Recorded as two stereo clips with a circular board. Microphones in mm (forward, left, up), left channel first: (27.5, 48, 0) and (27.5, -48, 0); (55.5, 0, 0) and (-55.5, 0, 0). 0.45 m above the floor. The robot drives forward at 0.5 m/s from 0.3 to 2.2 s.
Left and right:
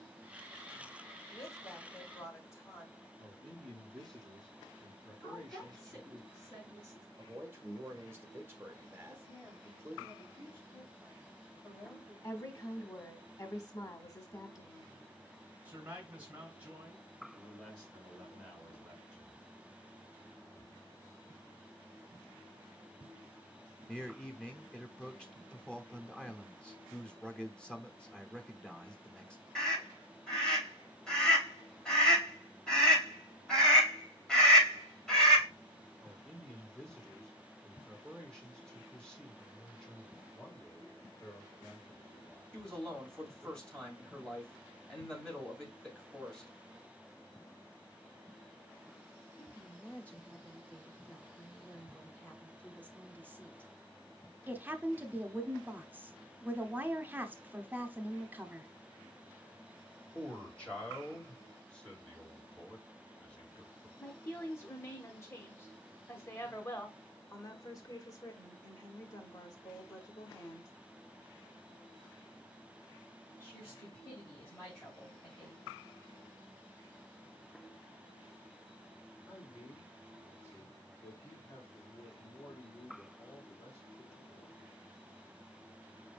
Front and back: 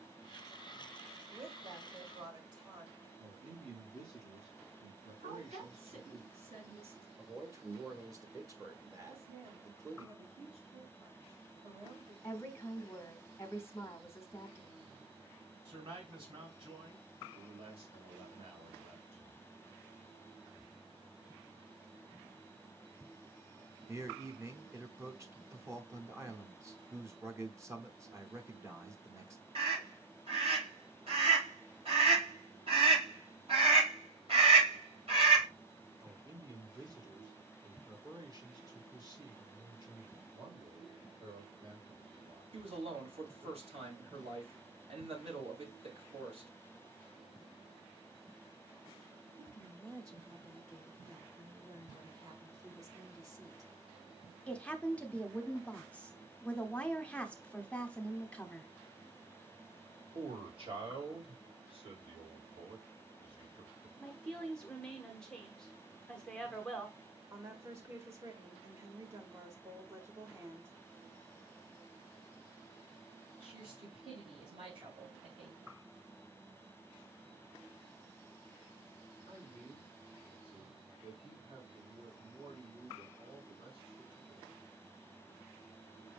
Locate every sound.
1.3 s a woman speaking: 130° left, 1.5 m; by 3.1 s 140° left, 1.8 m
3.2 s a man speaking: 175° left, 4 m
5.2 s a woman speaking: 170° left, 4 m
7.2 s a man speaking: 140° right, 1.2 m
9.1 s a woman speaking: 160° left, 2.5 m
12.2 s a woman speaking: 55° left, 1.2 m
15.7 s a man speaking: 160° right, 2 m
17.3 s a man speaking: 175° left, 3 m
23.9 s a man speaking: 160° left, 0.8 m
29.6 s a scream: 175° left, 2.5 m
36.0 s a man speaking: 165° left, 1.5 m
40.3 s a man speaking: 155° left, 2.5 m
42.5 s a man speaking: 170° left, 2 m
49.4 s a woman speaking: 150° left, 1.1 m
54.5 s a woman speaking: 55° right, 0.7 m
60.1 s a man speaking: 165° left, 2.5 m
64.0 s a woman speaking: 75° left, 1.1 m
67.3 s a woman speaking: 125° left, 1.5 m
73.4 s a woman speaking: 150° left, 2.5 m
79.3 s a man speaking: 145° left, 3 m